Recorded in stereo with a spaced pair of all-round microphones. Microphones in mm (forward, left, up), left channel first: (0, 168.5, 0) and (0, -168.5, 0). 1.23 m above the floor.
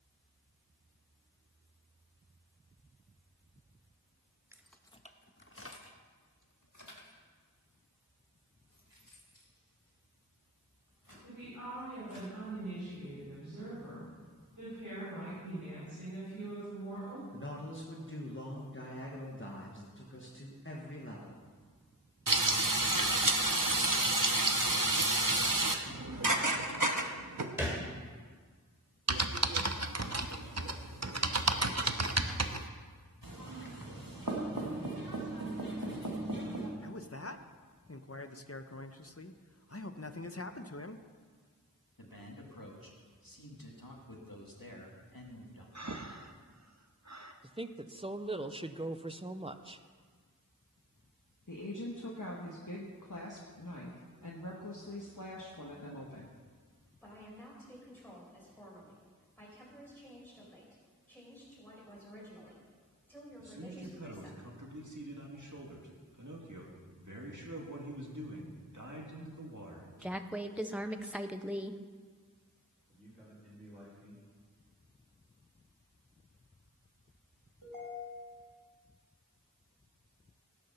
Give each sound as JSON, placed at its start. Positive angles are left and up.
{"t": 4.5, "sound": "keys jangling", "side_deg": -10, "distance_m": 0.6}
{"t": 11.2, "sound": "a woman speaking", "side_deg": -60, "distance_m": 6.5}
{"t": 17.3, "sound": "a man speaking", "side_deg": 35, "distance_m": 1.3}
{"t": 22.3, "sound": "frying", "side_deg": -65, "distance_m": 0.8}
{"t": 25.9, "sound": "dishes clattering", "side_deg": -65, "distance_m": 0.9}
{"t": 27.6, "sound": "a thud", "side_deg": -5, "distance_m": 2.0}
{"t": 29.1, "sound": "typing on a keyboard", "side_deg": -50, "distance_m": 0.7}
{"t": 33.2, "sound": "knocking", "side_deg": -80, "distance_m": 1.7}
{"t": 36.8, "sound": "a man speaking", "side_deg": 45, "distance_m": 0.7}
{"t": 42.0, "sound": "a man speaking", "side_deg": 85, "distance_m": 1.9}
{"t": 45.8, "sound": "breathing", "side_deg": -50, "distance_m": 0.8}
{"t": 47.4, "sound": "a woman speaking", "side_deg": -15, "distance_m": 0.5}
{"t": 51.5, "sound": "a woman speaking", "side_deg": 65, "distance_m": 1.2}
{"t": 57.0, "sound": "a woman speaking", "side_deg": 5, "distance_m": 4.5}
{"t": 63.4, "sound": "a man speaking", "side_deg": -60, "distance_m": 2.0}
{"t": 70.0, "sound": "a woman speaking", "side_deg": -5, "distance_m": 0.6}
{"t": 72.9, "sound": "a man speaking", "side_deg": -20, "distance_m": 4.0}
{"t": 77.6, "sound": "a ringtone", "side_deg": -80, "distance_m": 5.0}